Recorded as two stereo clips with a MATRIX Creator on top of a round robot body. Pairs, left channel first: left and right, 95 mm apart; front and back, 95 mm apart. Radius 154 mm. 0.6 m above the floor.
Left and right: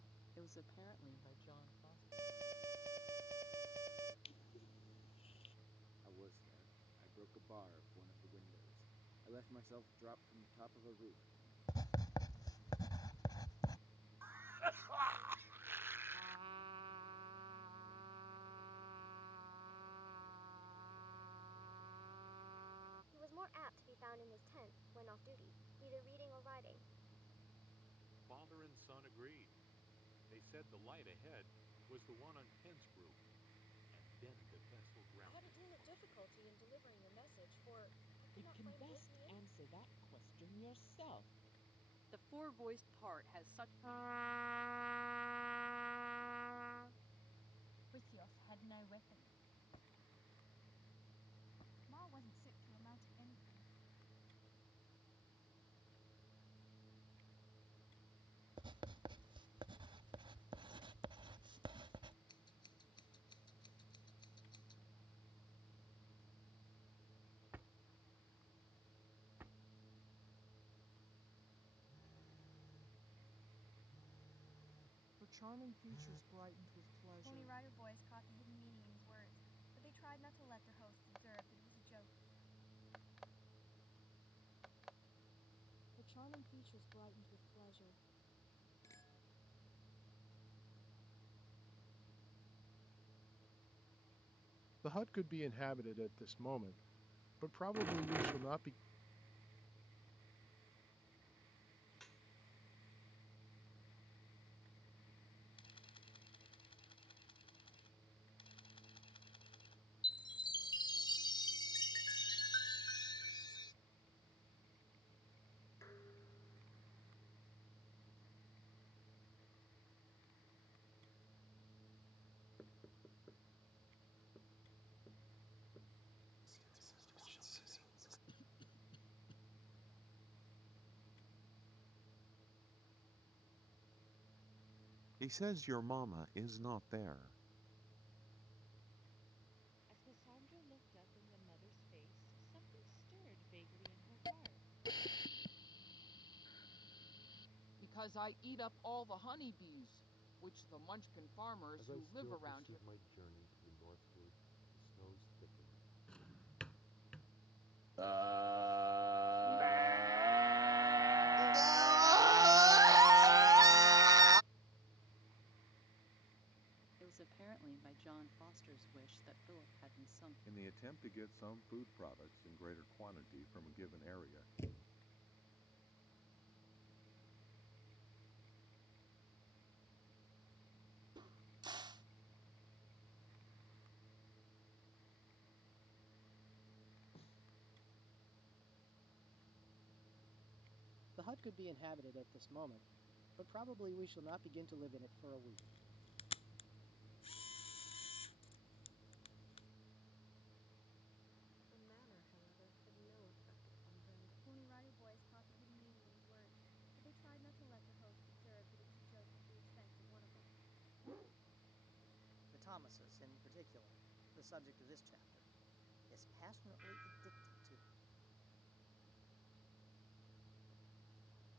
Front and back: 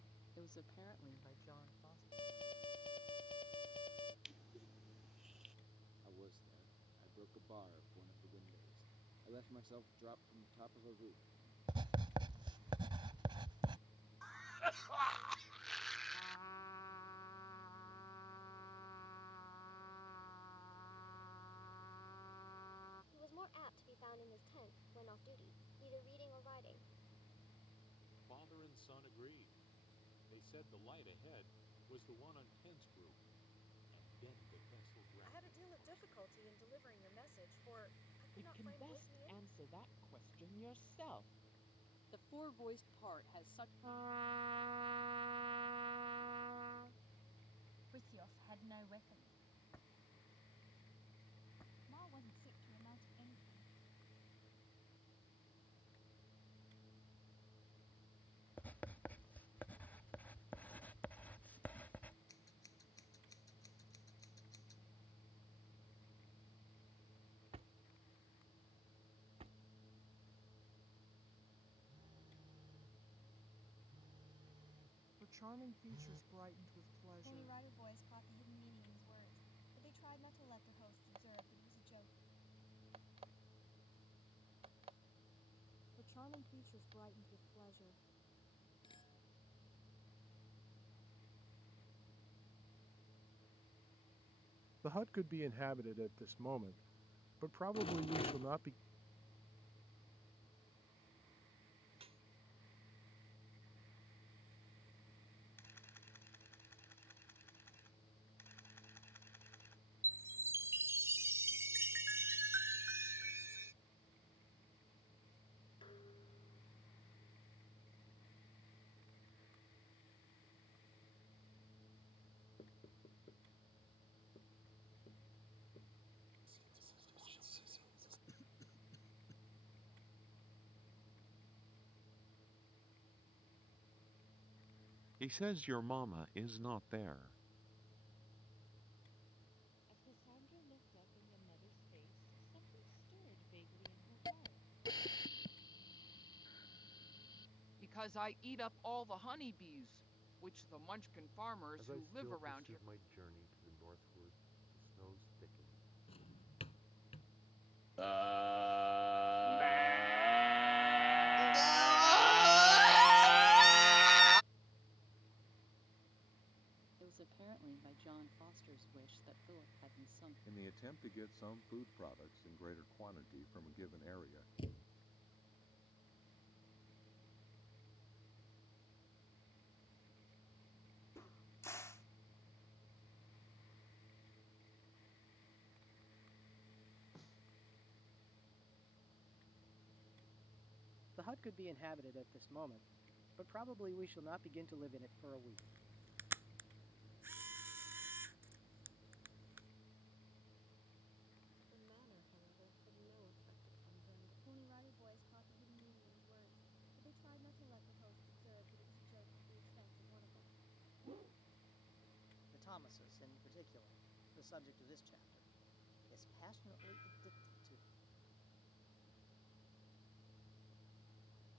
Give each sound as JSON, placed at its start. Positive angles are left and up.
{"t": 0.4, "sound": "a woman speaking", "azimuth_deg": 30}
{"t": 2.1, "sound": "an alarm", "azimuth_deg": -30}
{"t": 4.2, "sound": "crushing", "azimuth_deg": 95}
{"t": 6.0, "sound": "a man speaking", "azimuth_deg": -155}
{"t": 11.7, "sound": "writing", "azimuth_deg": 145}
{"t": 14.2, "sound": "a cough", "azimuth_deg": -80}
{"t": 16.1, "sound": "a trumpet", "azimuth_deg": -60}
{"t": 23.1, "sound": "a woman speaking", "azimuth_deg": -25}
{"t": 28.3, "sound": "a man speaking", "azimuth_deg": -20}
{"t": 35.2, "sound": "a woman speaking", "azimuth_deg": 65}
{"t": 38.4, "sound": "a woman speaking", "azimuth_deg": 75}
{"t": 42.1, "sound": "a woman speaking", "azimuth_deg": -15}
{"t": 43.8, "sound": "a trumpet", "azimuth_deg": -175}
{"t": 47.9, "sound": "a woman speaking", "azimuth_deg": 135}
{"t": 49.7, "sound": "a drawer", "azimuth_deg": 60}
{"t": 51.9, "sound": "a woman speaking", "azimuth_deg": 30}
{"t": 58.6, "sound": "writing", "azimuth_deg": -70}
{"t": 62.3, "sound": "scissors", "azimuth_deg": 50}
{"t": 67.5, "sound": "a drawer", "azimuth_deg": -160}
{"t": 71.9, "sound": "a phone buzzing", "azimuth_deg": 150}
{"t": 75.2, "sound": "a woman speaking", "azimuth_deg": -130}
{"t": 77.2, "sound": "a woman speaking", "azimuth_deg": 15}
{"t": 81.2, "sound": "an alarm clock", "azimuth_deg": -175}
{"t": 86.0, "sound": "a woman speaking", "azimuth_deg": 60}
{"t": 88.8, "sound": "a clink", "azimuth_deg": 30}
{"t": 94.8, "sound": "a man speaking", "azimuth_deg": 160}
{"t": 97.7, "sound": "a rattle", "azimuth_deg": -20}
{"t": 101.9, "sound": "dripping", "azimuth_deg": 175}
{"t": 105.6, "sound": "a camera shutter", "azimuth_deg": 65}
{"t": 110.0, "sound": "a chime", "azimuth_deg": 120}
{"t": 115.8, "sound": "dishes clattering", "azimuth_deg": 30}
{"t": 122.6, "sound": "knocking", "azimuth_deg": 10}
{"t": 126.5, "sound": "whispering", "azimuth_deg": -175}
{"t": 128.3, "sound": "a cough", "azimuth_deg": 55}
{"t": 135.2, "sound": "a man speaking", "azimuth_deg": -115}
{"t": 139.9, "sound": "a woman speaking", "azimuth_deg": -5}
{"t": 143.8, "sound": "a hiss", "azimuth_deg": 45}
{"t": 147.8, "sound": "a woman speaking", "azimuth_deg": 80}
{"t": 151.8, "sound": "a man speaking", "azimuth_deg": 110}
{"t": 156.1, "sound": "a drawer", "azimuth_deg": 10}
{"t": 158.0, "sound": "a scream", "azimuth_deg": -90}
{"t": 167.0, "sound": "a woman speaking", "azimuth_deg": -170}
{"t": 170.4, "sound": "a man speaking", "azimuth_deg": 35}
{"t": 174.6, "sound": "a thud", "azimuth_deg": 25}
{"t": 181.2, "sound": "a crack", "azimuth_deg": -60}
{"t": 187.2, "sound": "a snare drum", "azimuth_deg": 90}
{"t": 191.2, "sound": "a man speaking", "azimuth_deg": -110}
{"t": 195.6, "sound": "a camera shutter", "azimuth_deg": 115}
{"t": 201.7, "sound": "a woman speaking", "azimuth_deg": 150}
{"t": 204.4, "sound": "a woman speaking", "azimuth_deg": 160}
{"t": 211.0, "sound": "a whoosh", "azimuth_deg": -160}
{"t": 212.5, "sound": "a man speaking", "azimuth_deg": -40}
{"t": 216.8, "sound": "a bell", "azimuth_deg": -5}